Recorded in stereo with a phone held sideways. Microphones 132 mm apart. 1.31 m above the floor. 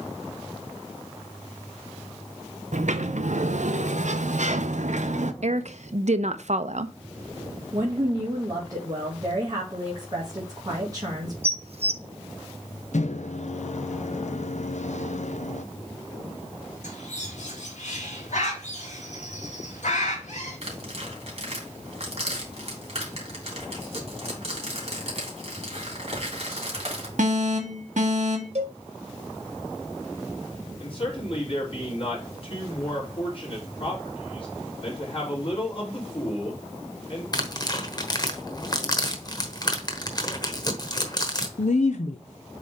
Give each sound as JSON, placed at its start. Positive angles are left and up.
{"t": 2.7, "sound": "a sliding door", "side_deg": -70, "distance_m": 0.6}
{"t": 5.4, "sound": "a woman speaking", "side_deg": -65, "distance_m": 0.7}
{"t": 7.7, "sound": "a woman speaking", "side_deg": -30, "distance_m": 1.8}
{"t": 11.4, "sound": "dishes clattering", "side_deg": -50, "distance_m": 0.8}
{"t": 12.9, "sound": "a microwave", "side_deg": 70, "distance_m": 0.6}
{"t": 16.8, "sound": "a bird", "side_deg": 65, "distance_m": 2.5}
{"t": 20.6, "sound": "tearing paper", "side_deg": -50, "distance_m": 3.0}
{"t": 27.2, "sound": "an alarm", "side_deg": -70, "distance_m": 1.6}
{"t": 28.6, "sound": "a cowbell", "side_deg": -60, "distance_m": 1.7}
{"t": 30.8, "sound": "a man speaking", "side_deg": 45, "distance_m": 3.5}
{"t": 37.3, "sound": "tearing paper", "side_deg": 30, "distance_m": 1.1}
{"t": 41.6, "sound": "a woman speaking", "side_deg": 75, "distance_m": 0.6}